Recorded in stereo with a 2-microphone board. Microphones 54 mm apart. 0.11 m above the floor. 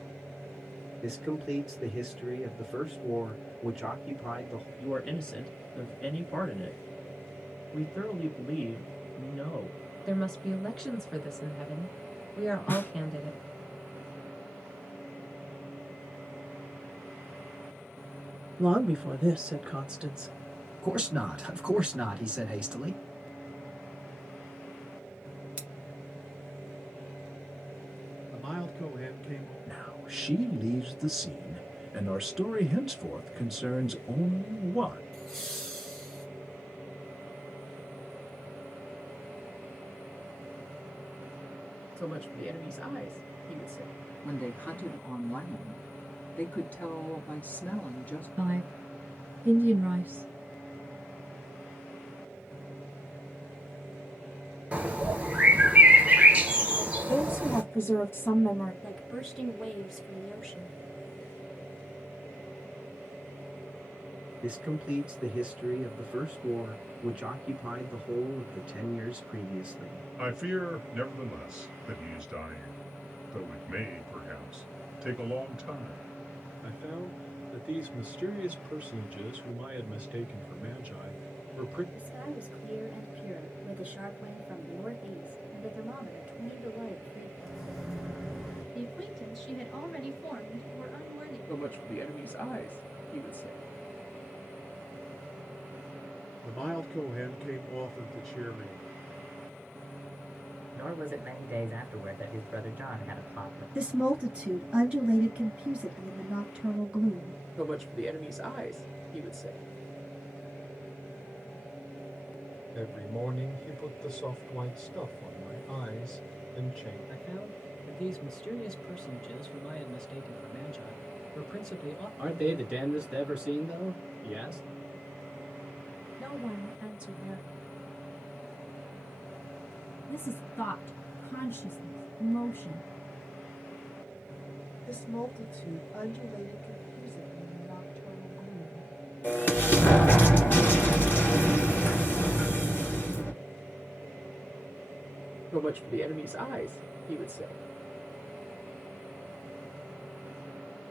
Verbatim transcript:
This completes the history of the First War, which occupied the whole... You are innocent of any part in it. We thoroughly believe we know. There must be elections for this in heaven. We are all candidate. Long before this, said Constance. Of course not, of course not, he said hastily. The mild Kohen came home. Now she leaves the scene, and our story henceforth concerns only one. So much for the enemy's eyes, he would say. When they hunted on land, they could tell by smelling just by Indian rice. They also have preserved some memory, like bursting waves from the ocean. This completes the history of the First War, which occupied the whole of the ten years previously. I fear, nevertheless, that he is dying, though it may, perhaps, take a long time. I found that these mysterious personages, whom I had mistaken for magi, were pretty... The sky was clear and pure, with a sharp wind from the northeast, and the thermometer twenty below three. The acquaintance she had already formed were unworthy. So much for the enemy's eyes, he would say. The mild Kohen came off of the cheerleading. Nor was it many days afterward that his brother John had a problem. This multitude undulated confusedly in the nocturnal gloom. So much for the enemy's eyes, he would say. Every morning he put the soft white stuff on my eyes and changed. I found that these mysterious personages whom I had mistaken for magi were principally... Aren't they the damnedest ever seen, though? He asked. No one answered her. This is thought, consciousness, emotion. This multitude undulated confusedly in the nocturnal gloom. So much for the enemy's eyes, he would say.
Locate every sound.
1.0 s a man speaking: centre (ahead or behind), 1.2 m
4.8 s a man speaking: 15° left (ahead or behind), 1.3 m
10.1 s a woman speaking: 5° left (ahead or behind), 1.2 m
12.7 s a snare drum: 40° left (ahead or behind), 0.5 m
18.6 s a woman speaking: 15° right (ahead or behind), 1.1 m
20.8 s a man speaking: 20° right (ahead or behind), 1.0 m
25.6 s scissors: 20° right (ahead or behind), 1.4 m
28.3 s a man speaking: 10° left (ahead or behind), 1.2 m
29.7 s a man speaking: 5° right (ahead or behind), 1.1 m
35.1 s laughter: 10° left (ahead or behind), 1.3 m
42.0 s a woman speaking: 15° left (ahead or behind), 1.6 m
44.2 s a woman speaking: 30° left (ahead or behind), 1.4 m
48.4 s a woman speaking: 35° right (ahead or behind), 2.0 m
54.7 s a bird: 25° right (ahead or behind), 0.8 m
57.1 s a woman speaking: 40° left (ahead or behind), 1.3 m
58.8 s a woman speaking: centre (ahead or behind), 1.2 m
64.4 s a man speaking: 20° right (ahead or behind), 1.2 m
70.2 s a man speaking: 15° right (ahead or behind), 1.4 m
76.6 s a man speaking: 25° right (ahead or behind), 1.4 m
82.0 s a woman speaking: 25° right (ahead or behind), 1.5 m
87.4 s a microwave: 5° right (ahead or behind), 1.1 m
88.7 s a woman speaking: 10° left (ahead or behind), 1.6 m
91.5 s a woman speaking: 35° left (ahead or behind), 1.4 m
96.4 s a man speaking: 5° right (ahead or behind), 1.7 m
100.7 s a man speaking: 35° right (ahead or behind), 1.3 m
103.8 s a woman speaking: 20° right (ahead or behind), 1.5 m
107.6 s a woman speaking: centre (ahead or behind), 1.4 m
112.7 s a man speaking: 15° left (ahead or behind), 1.6 m
117.1 s a man speaking: 10° left (ahead or behind), 1.3 m
122.2 s a man speaking: 20° right (ahead or behind), 1.5 m
126.2 s a woman speaking: 20° right (ahead or behind), 1.4 m
130.1 s a woman speaking: 45° left (ahead or behind), 2.0 m
134.9 s a woman speaking: 20° left (ahead or behind), 1.4 m
139.2 s an explosion: 35° left (ahead or behind), 2 m
145.5 s a woman speaking: 30° right (ahead or behind), 1.6 m